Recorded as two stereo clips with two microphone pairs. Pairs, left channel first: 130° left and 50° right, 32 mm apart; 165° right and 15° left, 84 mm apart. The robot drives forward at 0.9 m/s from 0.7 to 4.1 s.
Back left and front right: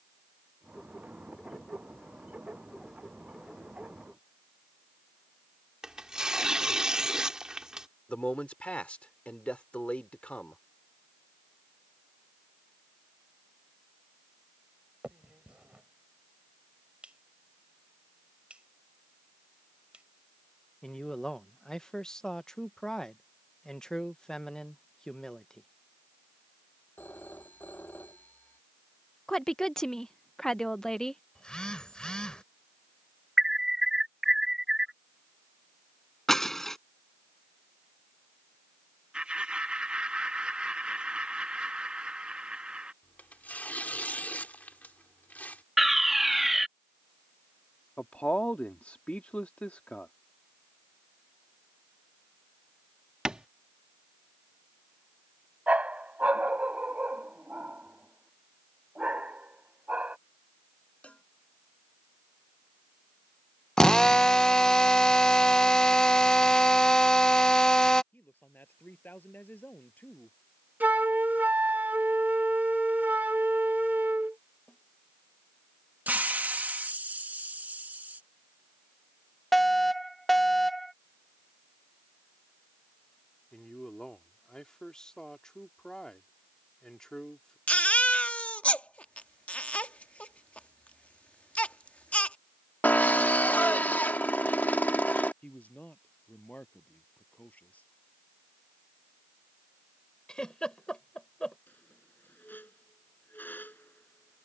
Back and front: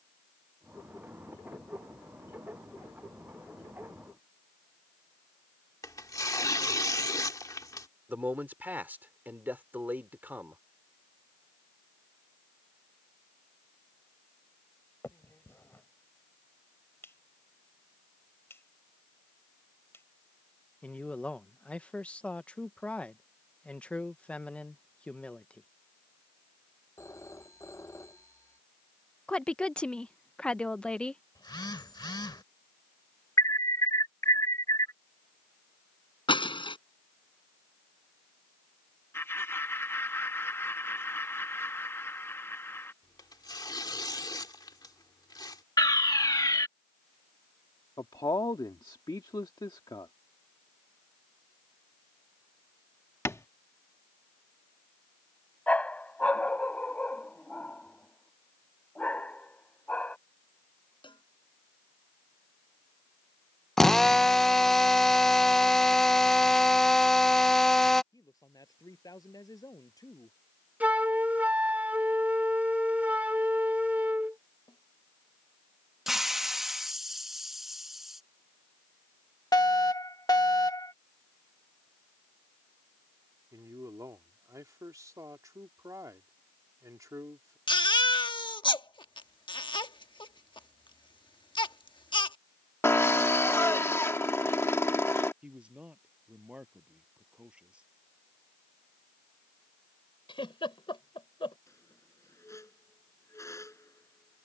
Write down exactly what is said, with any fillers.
The moments passed, and death delayed to come. In you alone, I first saw true pride and true feminine humility. "Quite be good to me," cried the old lady. Appalled in speechless disgust. He looks on that three thousand as his own, too. In you alone, I first saw true pride and true... He was not remarkably precocious.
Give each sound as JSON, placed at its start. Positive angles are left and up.
{"t": 5.8, "sound": "tearing paper", "azimuth_deg": -120}
{"t": 8.1, "sound": "a man speaking", "azimuth_deg": 85}
{"t": 15.0, "sound": "a finger snap", "azimuth_deg": -105}
{"t": 20.8, "sound": "a man speaking", "azimuth_deg": 145}
{"t": 27.0, "sound": "a phone ringing", "azimuth_deg": 140}
{"t": 29.3, "sound": "a woman speaking", "azimuth_deg": 135}
{"t": 31.4, "sound": "a phone buzzing", "azimuth_deg": -175}
{"t": 33.4, "sound": "an alarm", "azimuth_deg": -130}
{"t": 36.3, "sound": "breaking glass", "azimuth_deg": -150}
{"t": 39.1, "sound": "laughter", "azimuth_deg": -105}
{"t": 43.0, "sound": "tearing paper", "azimuth_deg": 155}
{"t": 45.8, "sound": "a fire alarm", "azimuth_deg": -135}
{"t": 48.0, "sound": "a man speaking", "azimuth_deg": 165}
{"t": 53.2, "sound": "tapping", "azimuth_deg": -110}
{"t": 55.7, "sound": "a dog barking", "azimuth_deg": -90}
{"t": 61.0, "sound": "a cowbell", "azimuth_deg": 180}
{"t": 63.8, "sound": "a drill", "azimuth_deg": 110}
{"t": 68.1, "sound": "a man speaking", "azimuth_deg": 150}
{"t": 70.8, "sound": "a flute", "azimuth_deg": -55}
{"t": 74.7, "sound": "a snare drum", "azimuth_deg": 170}
{"t": 76.1, "sound": "a hiss", "azimuth_deg": -70}
{"t": 79.5, "sound": "a fire alarm", "azimuth_deg": -150}
{"t": 83.5, "sound": "a man speaking", "azimuth_deg": 65}
{"t": 87.7, "sound": "a baby crying", "azimuth_deg": 170}
{"t": 92.8, "sound": "a drill", "azimuth_deg": 135}
{"t": 95.4, "sound": "a man speaking", "azimuth_deg": 90}
{"t": 100.3, "sound": "a giggle", "azimuth_deg": -170}
{"t": 101.7, "sound": "a squeak", "azimuth_deg": 140}